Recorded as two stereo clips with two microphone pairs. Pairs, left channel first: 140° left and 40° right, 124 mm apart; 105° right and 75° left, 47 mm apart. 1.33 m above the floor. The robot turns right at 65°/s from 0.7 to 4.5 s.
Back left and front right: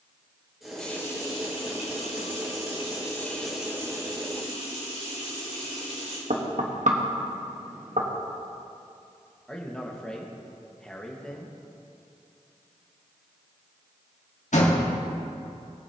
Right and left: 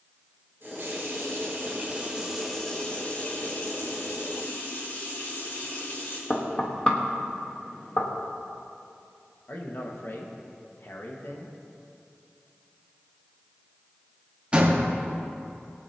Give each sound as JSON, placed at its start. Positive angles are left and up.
{"t": 0.6, "sound": "a running tap", "azimuth_deg": 45, "distance_m": 3.5}
{"t": 6.3, "sound": "knocking", "azimuth_deg": -45, "distance_m": 1.5}
{"t": 9.5, "sound": "a man speaking", "azimuth_deg": -140, "distance_m": 1.7}
{"t": 14.5, "sound": "a door slam", "azimuth_deg": 135, "distance_m": 1.6}